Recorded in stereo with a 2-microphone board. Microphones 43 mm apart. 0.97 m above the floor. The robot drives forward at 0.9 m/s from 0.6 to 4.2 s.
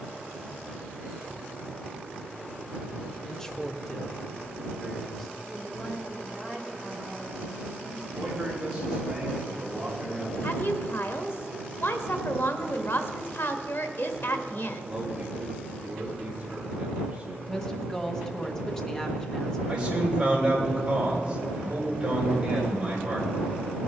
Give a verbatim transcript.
Which fourth day? Have you piles? Why suffer longer when Roscoe's tile cure is at hand? Well, because war leads her ever sooner. Most of the goals towards which the average man's... I soon found out the cause, hoped on in my heart.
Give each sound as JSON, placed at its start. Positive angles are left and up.
{"t": 3.3, "sound": "a man speaking", "side_deg": 15, "distance_m": 0.7}
{"t": 5.5, "sound": "a woman speaking", "side_deg": 15, "distance_m": 3.0}
{"t": 8.2, "sound": "a man speaking", "side_deg": 5, "distance_m": 3.5}
{"t": 10.4, "sound": "a woman speaking", "side_deg": 65, "distance_m": 1.3}
{"t": 14.8, "sound": "a man speaking", "side_deg": -20, "distance_m": 3.0}
{"t": 17.5, "sound": "a woman speaking", "side_deg": 15, "distance_m": 1.0}
{"t": 19.7, "sound": "a man speaking", "side_deg": -15, "distance_m": 5.0}